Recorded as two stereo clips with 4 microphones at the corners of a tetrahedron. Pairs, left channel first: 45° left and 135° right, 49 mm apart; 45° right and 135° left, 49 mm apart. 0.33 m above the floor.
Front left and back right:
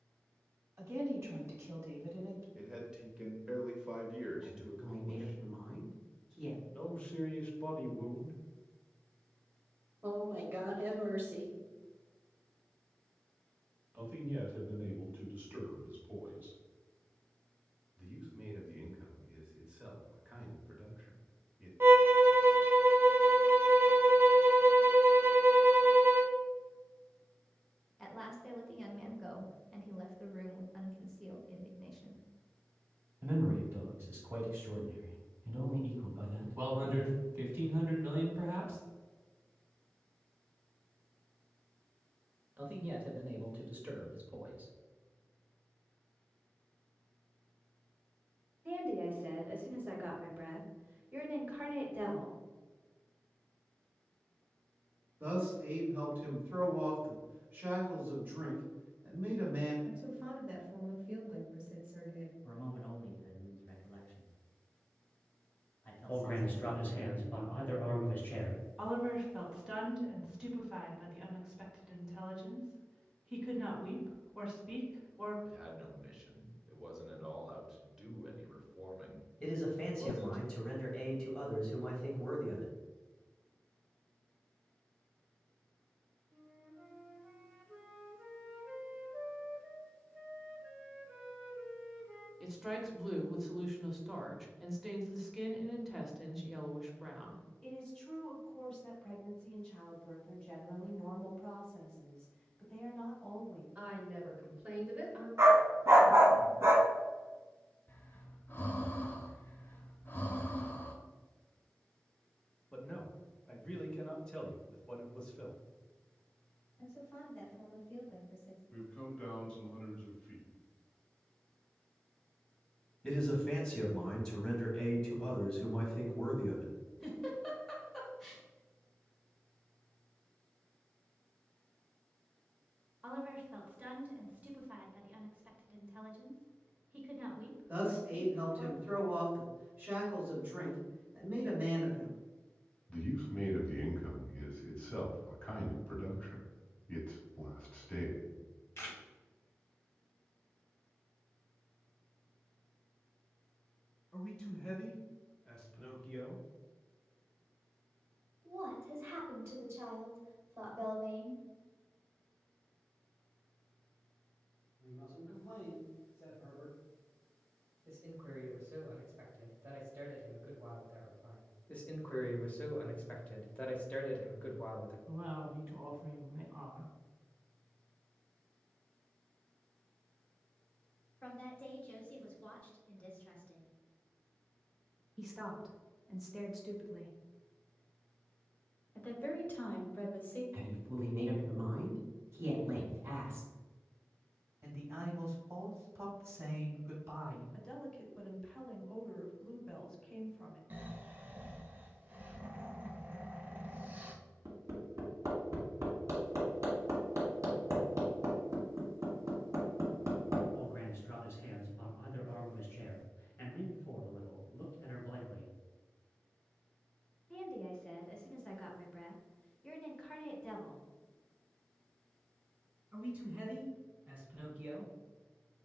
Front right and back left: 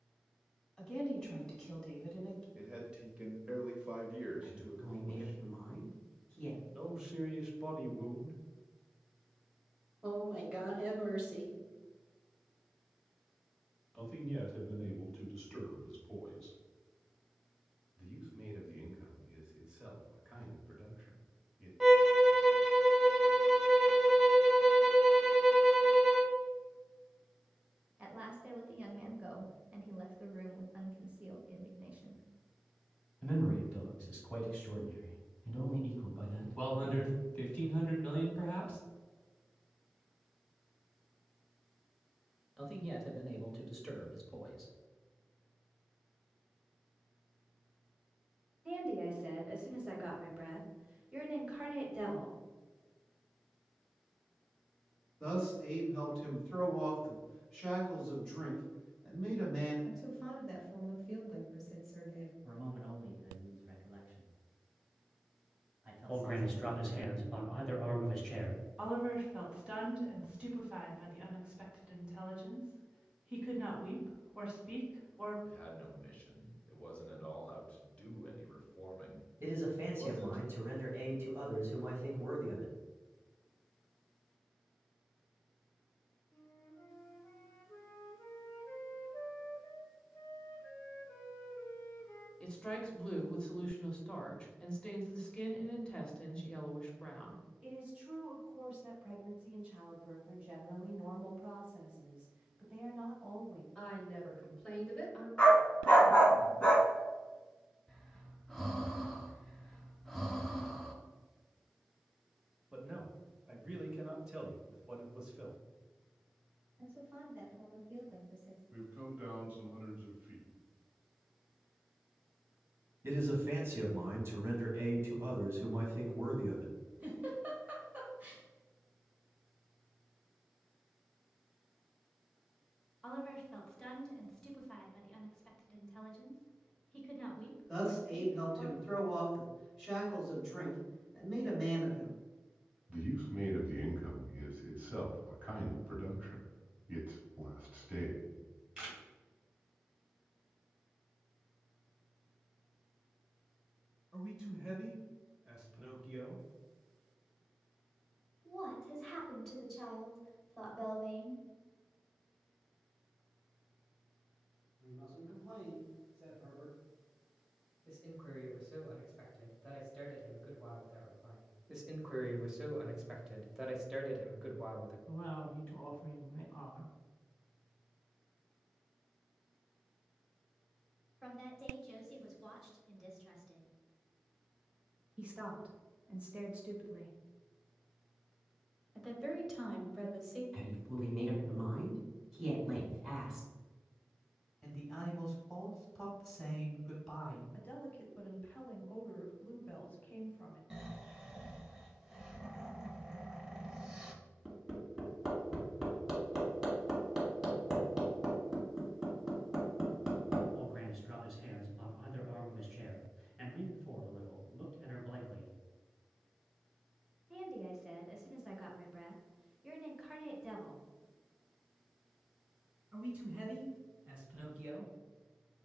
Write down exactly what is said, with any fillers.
Again he tried to kill David, and it... It had taken barely five years and to accomplish. My neck, mine? Yeah. No serious body wound? Oh, may God have mercy. Nothing yet had been able to disturb his poise. The use made of the income is itself a kind of production. It... At last they let the young man go, and he left the room with unconcealed indignation. The memory of dogs is quite extraordinary, and only equaled by that. Twelve hundred, fifteen hundred million, perhaps? Nothing yet had been able to disturb his poise. Andy, I said, as soon as I got my breath, you're an incarnate devil. Thus Abe helped him throw off the shackles of drink and made a man... I'm so fond of that form of field labor, said Sergei. For a moment only did I lose recollection. I felt Holmgren dropped his hands upon either arm of his chair. Oliver felt stunned and stupefied by the unexpected intelligence. He could not weep, or speak, or... They had no mission. It wasn't at all out to do any reforming. It is a fancy of mine to render aid to others whom I think worthy of it. It strikes blue with solution of starch and stains the skin and intestines yellowish brown. It is true, of course, that pregnancy and childbirth are generally normal processes, but they are not always. I never complained of it. I'm... But no, I really cannot tell you with what it was filled. I'm so fond of that form of field labor, said... We have come down some hundreds of feet. It is a fancy of mine to render aid to others whom I think worthy of it. Oliver felt stunned and stupefied by the unexpected intelligence. He could not weep. Thus Abe helped him throw off the shackles of drink and made a man of him. The use made of the income is itself a kind of production. Its last stage. Are we too heavy? Asked Pinocchio. What has happened to the child? Thought Belvane. We mustn't complain, said Herbert. This inquiry was so unexpected that I stared at him a good while without replying. This inquiry was so unexpected that I stared at him a good while without... Allow me to offer you my arm. From that day, Josie was watched and distrusted. He stopped and stared stupidly. At that very time, Fred was safe. Had he fully made up his mind? He at length asked. And the animals all stopped saying goodbye. A delicate but impelling odor of bluebells came from it. Holmgren dropped his hands upon either arm of his chair, and leaning forward a little, looked at her blankly. Andy, I said, as soon as I got my breath, you're an incarnate devil. Are we too heavy? Asked Pinocchio.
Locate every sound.
0.8 s a woman speaking: 120° right, 1.8 m
2.5 s a man speaking: 170° left, 0.9 m
4.4 s a woman speaking: 70° right, 0.9 m
6.7 s a man speaking: 70° left, 1.0 m
10.0 s a woman speaking: 160° right, 1.3 m
13.9 s a man speaking: 120° right, 1.5 m
18.0 s a man speaking: 170° right, 1.2 m
21.8 s a violin: 145° right, 0.6 m
28.0 s a woman speaking: 125° left, 0.9 m
33.2 s a man speaking: 115° right, 1.8 m
36.6 s a man speaking: 105° right, 1.9 m
42.6 s a man speaking: 130° right, 1.0 m
48.6 s a woman speaking: 165° right, 1.2 m
55.2 s a man speaking: 115° right, 1.6 m
59.8 s a woman speaking: 125° right, 1.2 m
62.4 s a man speaking: 90° left, 1.9 m
66.1 s a man speaking: 55° left, 1.7 m
68.8 s a woman speaking: 165° left, 1.4 m
75.5 s a man speaking: 60° right, 0.9 m
79.4 s a man speaking: 120° left, 1.6 m
86.3 s a flute: 65° right, 1.1 m
92.4 s a woman speaking: 45° right, 0.8 m
97.6 s a woman speaking: 100° left, 1.5 m
103.8 s a woman speaking: 105° right, 1.6 m
105.4 s a dog barking: 110° right, 0.9 m
107.9 s breathing: 40° left, 0.7 m
112.7 s a man speaking: 85° left, 0.9 m
116.8 s a woman speaking: 75° left, 2.0 m
118.7 s a man speaking: 105° left, 1.3 m
123.0 s a man speaking: 120° left, 1.7 m
127.0 s a giggle: 125° left, 1.1 m
133.0 s a woman speaking: 110° right, 1.0 m
137.7 s a man speaking: 130° right, 1.6 m
142.9 s a man speaking: 100° left, 1.8 m
148.3 s a camera shutter: 70° left, 2.0 m
154.1 s a man speaking: 85° left, 0.9 m
158.4 s a woman speaking: 125° right, 1.9 m
164.8 s a man speaking: 60° left, 1.6 m
167.8 s a man speaking: 120° right, 2.0 m
171.7 s a man speaking: 60° left, 0.9 m
175.1 s a woman speaking: 105° right, 1.9 m
181.2 s a woman speaking: 50° left, 1.1 m
185.2 s a woman speaking: 140° left, 1.0 m
188.9 s a woman speaking: 50° left, 1.1 m
190.5 s a woman speaking: 130° right, 1.8 m
194.6 s a man speaking: 130° right, 2.0 m
197.5 s a woman speaking: 20° right, 1.1 m
200.7 s snoring: 155° right, 0.7 m
204.4 s hammering: 145° right, 1.6 m
210.5 s a man speaking: 50° left, 1.8 m
217.3 s a woman speaking: 70° left, 0.9 m
222.9 s a man speaking: straight behind, 1.6 m